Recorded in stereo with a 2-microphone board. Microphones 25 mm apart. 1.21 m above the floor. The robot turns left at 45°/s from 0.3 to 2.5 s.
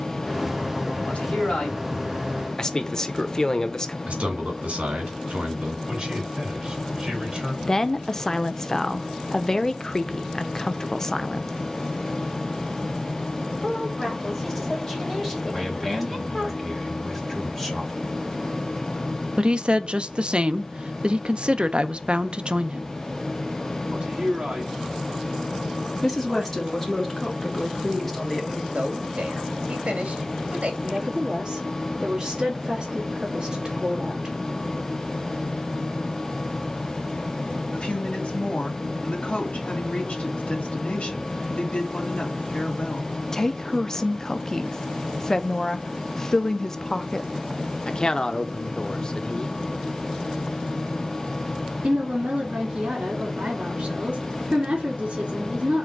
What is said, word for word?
But here I... I speak the secret feeling of this company. I stumbled up the side, joined them. When she had finished, she returned. Then a silence fell, a very creepy, uncomfortable silence. Oh, Raffles used to say that you knew she did. I abandoned my gear and withdrew softly. But he said just the same that he considered I was bound to join him. But here I... Missus Weston was most comfortably pleased on the... So, there, he finished. They, nevertheless, they were steadfastly purposed to hold out. A few minutes more, and the coach, having reached its destination, they bid one another farewell. Take her some cookies, said Nora, filling his pocket. I cannot open the door, said he. In the Lamella branchiata, or bivalve shells, hermaphroditism is not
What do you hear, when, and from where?
1.1 s a man speaking: 60° left, 2.5 m; by 1.8 s 30° left, 2.5 m
2.6 s a man speaking: 25° left (ahead or behind), 0.7 m
4.1 s a man speaking: 65° right (ahead or behind), 3 m
5.9 s a man speaking: 25° right (ahead or behind), 3.5 m
7.6 s a woman speaking: 20° left (ahead or behind), 0.6 m
13.6 s a woman speaking: 5° left (ahead or behind), 2.5 m
15.5 s a man speaking: 10° left (ahead or behind), 2.5 m
19.4 s a woman speaking: 45° right (ahead or behind), 0.5 m
23.9 s a man speaking: 40° right (ahead or behind), 2.5 m
26.0 s a woman speaking: 10° left (ahead or behind), 2 m
28.7 s a man speaking: 65° right (ahead or behind), 1.9 m
30.8 s a woman speaking: 30° right (ahead or behind), 2.5 m
37.7 s a woman speaking: 60° left (ahead or behind), 2.5 m
43.3 s a woman speaking: 20° left (ahead or behind), 0.6 m
47.9 s a man speaking: 30° left (ahead or behind), 0.7 m
51.8 s a woman speaking: 65° right (ahead or behind), 3 m